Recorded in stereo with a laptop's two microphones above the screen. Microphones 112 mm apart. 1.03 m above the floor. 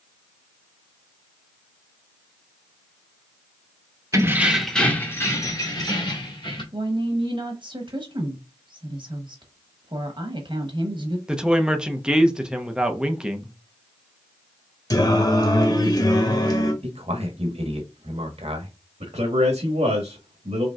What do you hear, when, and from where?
4.1 s keys jangling: 30° right (ahead or behind), 0.6 m; by 6.6 s 45° left (ahead or behind), 1.7 m
6.7 s a woman speaking: 45° right (ahead or behind), 0.8 m
11.3 s a woman speaking: 5° right (ahead or behind), 0.9 m
14.9 s singing: 35° left (ahead or behind), 0.9 m
16.8 s a man speaking: 65° right (ahead or behind), 1.1 m
19.0 s a man speaking: 80° right, 1.3 m